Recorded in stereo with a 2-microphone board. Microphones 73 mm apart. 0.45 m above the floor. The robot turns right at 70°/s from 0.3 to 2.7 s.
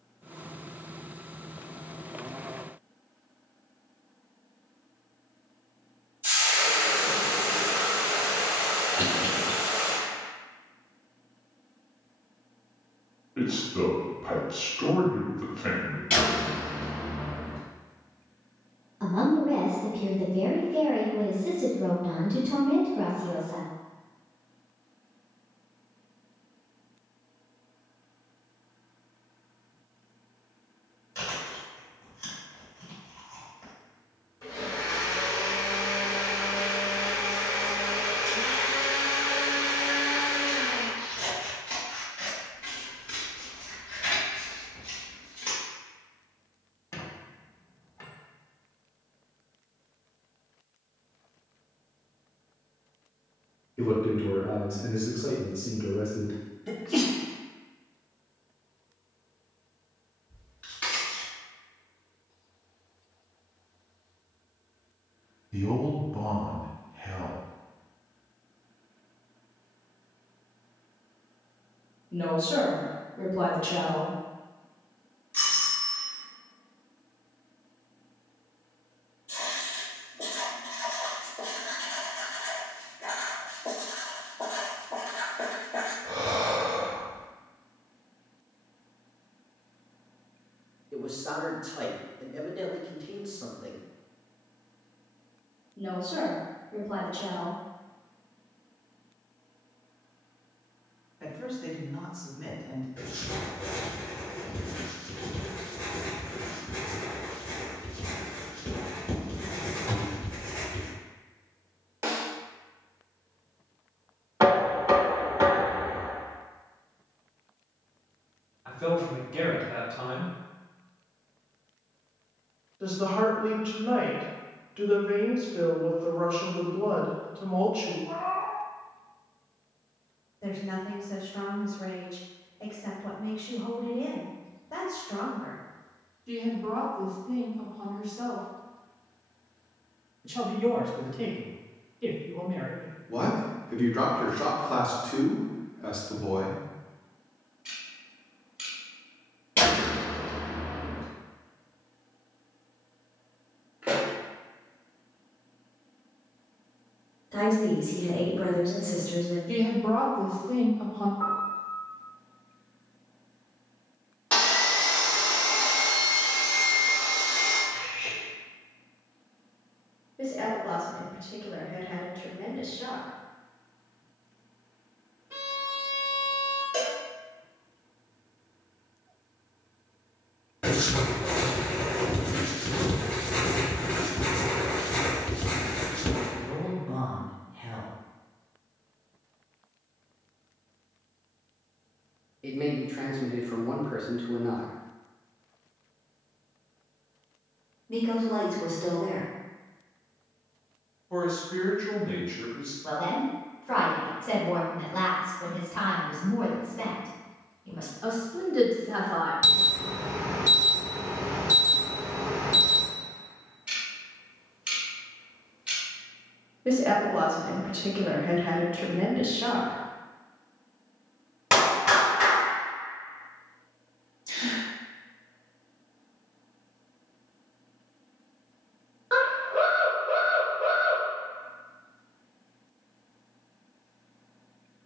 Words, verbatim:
It's the pet story of the family. Among the rest appeared the very fairy who had assisted Grognon to torment Graciosa. He looked into her eyes, and his excitement seemed arrested. The old bond held. "No, sir," replied the chattel. It was soldered tight and evidently contained something. "No, sir," replied the chattel. At first they did not submit, and I fell from a garret that time. Does the heart leap tonight? Do the veins fill with the rush of the blood, tumultuous? There's nothing so strong as rage, except what makes you hold it in. That's stronger. She had brought this thing upon herself. It shall be yours for the taking, if you will marry me." "What? Have you dropped your shop class too?" asked the boy. Besides these, he had eight brothers and sisters, and she had brought this thing upon... Miss Appleblossom in particular had had a tremendous shock. The old bond held. It may be transmitted from one person to another. Miko's lights were still there. For a spiritual nature is... "Well then, Friday," said Warden at last, when his time was more than spent. "You must..." "A splendid sapphire." Miss Appleblossom in particular had had a tremendous shock.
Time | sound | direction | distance
6.2 | frying | 25° right (ahead or behind) | 0.9 m
9.0 | a cough | 35° right (ahead or behind) | 0.8 m
13.4 | a man speaking | 5° left (ahead or behind) | 0.9 m
16.1 | a door slam | 15° left (ahead or behind) | 1.8 m
19.0 | a woman speaking | 20° right (ahead or behind) | 1.2 m
31.1 | chewing | 35° left (ahead or behind) | 1.8 m
34.4 | a blender | 50° left (ahead or behind) | 1.5 m
41.0 | scissors | 20° left (ahead or behind) | 1.2 m
46.9 | a squeak | 40° left (ahead or behind) | 0.5 m
53.8 | a man speaking | 35° left (ahead or behind) | 1.4 m
56.7 | a sneeze | centre (ahead or behind) | 0.7 m
60.3 | a crack | 20° left (ahead or behind) | 1.9 m
65.5 | a man speaking | 10° right (ahead or behind) | 1.0 m
72.1 | a woman speaking | 20° left (ahead or behind) | 1.3 m
75.3 | a doorbell | 20° left (ahead or behind) | 1.3 m
79.3 | writing | 25° left (ahead or behind) | 1.5 m
86.0 | breathing | 65° right (ahead or behind) | 0.5 m
90.9 | a man speaking | 5° right (ahead or behind) | 0.7 m
95.8 | a woman speaking | 20° left (ahead or behind) | 1.3 m
101.2 | a man speaking | 10° right (ahead or behind) | 1.7 m
103.0 | writing | 25° left (ahead or behind) | 1.2 m
109.9 | a cupboard door | 20° left (ahead or behind) | 2.0 m
112.0 | a snare drum | 35° right (ahead or behind) | 0.5 m
114.4 | knocking | 45° right (ahead or behind) | 0.8 m
118.7 | a man speaking | 20° right (ahead or behind) | 1.2 m
122.8 | a woman speaking | 15° right (ahead or behind) | 0.9 m
128.1 | a cat meowing | 5° left (ahead or behind) | 1.2 m
130.4 | a woman speaking | 50° left (ahead or behind) | 1.4 m
136.3 | a woman speaking | 5° left (ahead or behind) | 1.3 m
140.2 | a woman speaking | centre (ahead or behind) | 0.9 m
143.1 | a man speaking | 15° left (ahead or behind) | 0.8 m
147.7 | ticking | 10° right (ahead or behind) | 1.0 m
149.6 | a door slam | 30° left (ahead or behind) | 1.3 m
153.8 | a pop | 20° right (ahead or behind) | 0.7 m
157.3 | a woman speaking | 40° left (ahead or behind) | 1.6 m
159.5 | a woman speaking | 20° left (ahead or behind) | 1.2 m
161.2 | a piano | 30° left (ahead or behind) | 0.8 m
164.3 | sawing | 20° left (ahead or behind) | 0.7 m
167.7 | cutlery clinking | 20° right (ahead or behind) | 1.5 m
170.2 | a woman speaking | 25° left (ahead or behind) | 0.9 m
175.3 | a violin | 40° right (ahead or behind) | 0.6 m
176.7 | a cowbell | 15° left (ahead or behind) | 1.0 m
180.6 | writing | 20° left (ahead or behind) | 0.9 m
186.4 | a man speaking | 20° right (ahead or behind) | 0.8 m
192.4 | a man speaking | 10° right (ahead or behind) | 0.7 m
197.9 | a woman speaking | 30° left (ahead or behind) | 1.7 m
201.1 | a man speaking | 15° left (ahead or behind) | 1.4 m
202.8 | a woman speaking | 20° left (ahead or behind) | 1.4 m
208.0 | a woman speaking | 25° right (ahead or behind) | 1.0 m
209.4 | an alarm | 35° right (ahead or behind) | 0.7 m
213.7 | ticking | 15° right (ahead or behind) | 0.8 m
216.7 | a woman speaking | 25° right (ahead or behind) | 0.8 m
221.5 | a clap | 10° right (ahead or behind) | 1.9 m
224.3 | a gasp | 65° left (ahead or behind) | 1.1 m
229.1 | a scream | 15° right (ahead or behind) | 2.0 m